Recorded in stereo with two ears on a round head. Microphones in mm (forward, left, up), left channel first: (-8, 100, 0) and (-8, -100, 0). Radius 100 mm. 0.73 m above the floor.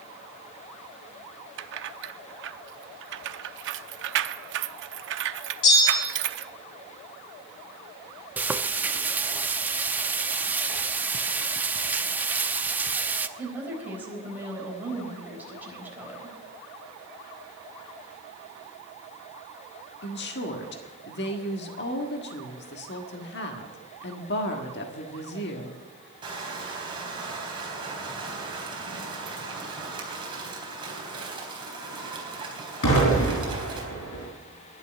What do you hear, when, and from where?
1.6 s keys jangling: 55° right (ahead or behind), 0.6 m
5.6 s a bell: 65° left (ahead or behind), 4.5 m
8.4 s frying: 10° right (ahead or behind), 0.6 m
13.4 s a woman speaking: 10° right (ahead or behind), 4 m
20.0 s a woman speaking: 50° left (ahead or behind), 1.6 m
26.2 s crushing: 20° right (ahead or behind), 4 m
32.8 s an explosion: 80° left, 5 m